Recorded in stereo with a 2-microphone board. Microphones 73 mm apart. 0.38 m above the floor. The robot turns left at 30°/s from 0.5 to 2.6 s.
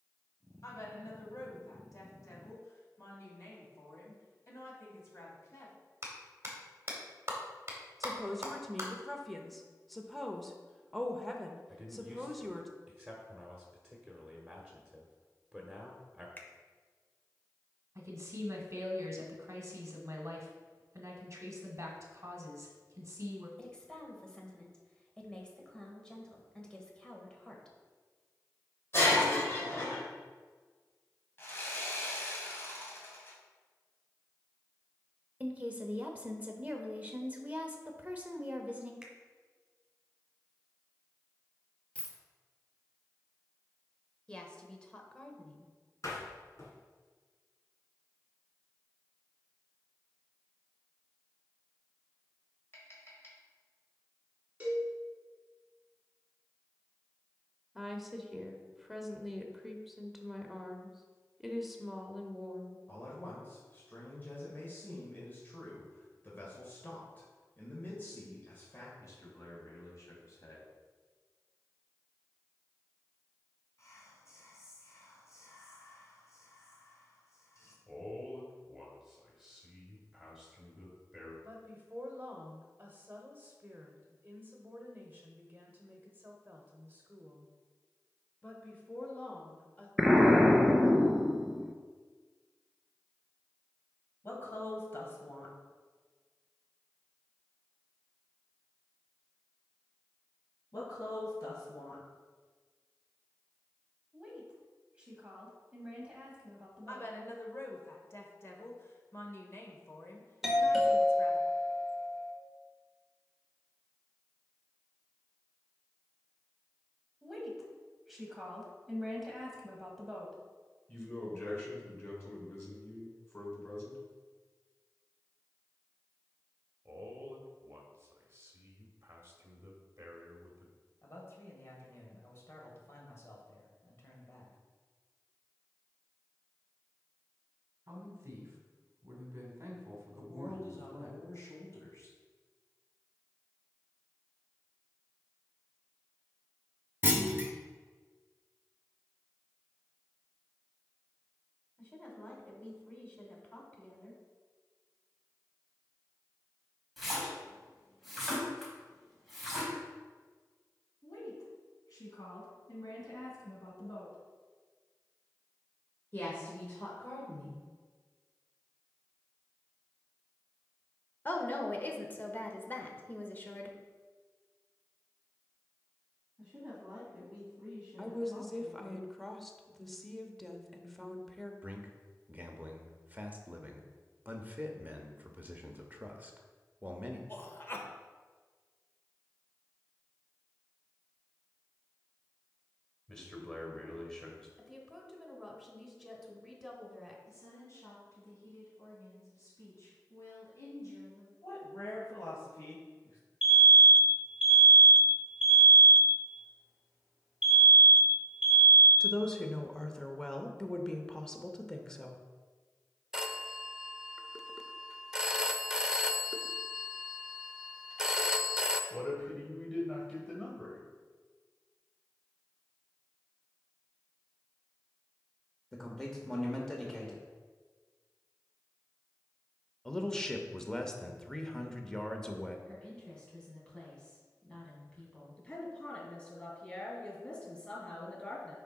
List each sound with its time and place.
0.6 s a woman speaking: 110° left, 2.5 m; by 5.7 s 50° left, 2.5 m
6.0 s a clap: 40° right (ahead or behind), 1.7 m
8.0 s a woman speaking: centre (ahead or behind), 0.8 m
11.7 s a man speaking: 5° right (ahead or behind), 1.1 m
16.4 s a finger snap: 30° left (ahead or behind), 0.9 m
17.9 s a woman speaking: 45° right (ahead or behind), 1.3 m
23.6 s a woman speaking: 15° left (ahead or behind), 1.6 m
28.9 s breaking glass: 40° left (ahead or behind), 3.5 m
31.4 s sawing: 35° left (ahead or behind), 1.9 m
35.4 s a woman speaking: 20° right (ahead or behind), 0.9 m
39.0 s a finger snap: 10° right (ahead or behind), 1.5 m
42.0 s a dropped coin: 15° left (ahead or behind), 1.2 m
44.3 s a woman speaking: 15° left (ahead or behind), 1.1 m
46.0 s a door slam: 55° left (ahead or behind), 2.5 m
52.7 s tapping: 35° left (ahead or behind), 1.7 m
54.6 s a cowbell: 20° right (ahead or behind), 3 m
57.8 s a woman speaking: 5° right (ahead or behind), 0.9 m
62.9 s a man speaking: 30° left (ahead or behind), 1.8 m
69.0 s a man speaking: 50° left (ahead or behind), 2.5 m
73.8 s whispering: 45° left (ahead or behind), 2.5 m
77.9 s a man speaking: 5° right (ahead or behind), 1.6 m
81.4 s a woman speaking: 25° right (ahead or behind), 1.1 m
88.4 s a woman speaking: 20° left (ahead or behind), 1.3 m
90.0 s an explosion: centre (ahead or behind), 0.8 m
94.2 s a woman speaking: 35° left (ahead or behind), 2.0 m
100.7 s a woman speaking: 65° left (ahead or behind), 2 m
104.1 s a woman speaking: 15° right (ahead or behind), 2 m
106.9 s a woman speaking: 40° left (ahead or behind), 1.3 m
110.4 s a doorbell: 5° right (ahead or behind), 1.3 m
117.2 s a woman speaking: centre (ahead or behind), 2.0 m
120.9 s a man speaking: 35° left (ahead or behind), 3.5 m
126.8 s a man speaking: 40° right (ahead or behind), 1.4 m
131.0 s a man speaking: 40° left (ahead or behind), 2 m
137.9 s a man speaking: 40° right (ahead or behind), 2 m
140.2 s a man speaking: 50° left (ahead or behind), 2 m
147.0 s a clunk: 30° right (ahead or behind), 0.9 m
151.8 s a woman speaking: 25° left (ahead or behind), 2.5 m
157.0 s a splash: centre (ahead or behind), 3 m
161.0 s a woman speaking: 60° left (ahead or behind), 3 m
166.1 s a woman speaking: 30° left (ahead or behind), 1.5 m
171.2 s a woman speaking: 30° left (ahead or behind), 1.0 m
176.4 s a woman speaking: 15° right (ahead or behind), 2.5 m
178.0 s a woman speaking: centre (ahead or behind), 0.9 m
181.6 s a man speaking: 25° right (ahead or behind), 0.8 m
187.3 s a man speaking: 35° left (ahead or behind), 1.0 m
193.1 s a man speaking: 10° left (ahead or behind), 1.8 m
194.6 s a woman speaking: centre (ahead or behind), 1.8 m
197.3 s a woman speaking: 50° left (ahead or behind), 3.5 m
201.4 s a man speaking: 50° left (ahead or behind), 2.0 m
203.4 s a fire alarm: 15° right (ahead or behind), 2.5 m
209.0 s a woman speaking: 10° left (ahead or behind), 0.8 m
213.1 s a phone ringing: 10° right (ahead or behind), 0.6 m
218.9 s a man speaking: 10° left (ahead or behind), 1.8 m
225.7 s a man speaking: 5° left (ahead or behind), 1.0 m
229.8 s a man speaking: 10° left (ahead or behind), 0.8 m
232.7 s a woman speaking: 15° left (ahead or behind), 3.5 m
235.4 s a woman speaking: 20° left (ahead or behind), 3 m